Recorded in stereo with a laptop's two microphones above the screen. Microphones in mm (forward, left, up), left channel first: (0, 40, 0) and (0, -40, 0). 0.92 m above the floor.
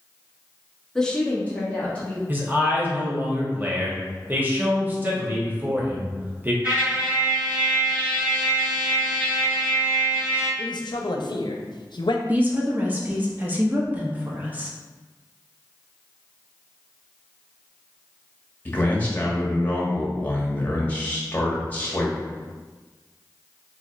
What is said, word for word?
The shooting turned out to be. His eyes no longer glared. They shone steadily before him. They... In his trouble and fear, he went. These were the recipes as he wrote them for us. He glanced down at a novel lying there and started slightly.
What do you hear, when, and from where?
0.9 s a woman speaking: 5° left (ahead or behind), 0.6 m; by 2.2 s 20° left (ahead or behind), 1.5 m
2.3 s a man speaking: 25° right (ahead or behind), 0.8 m
6.6 s a trumpet: 20° right (ahead or behind), 1.8 m
10.6 s a man speaking: 70° left (ahead or behind), 0.5 m
12.3 s a woman speaking: 20° right (ahead or behind), 1.0 m
18.6 s a man speaking: 20° left (ahead or behind), 1.3 m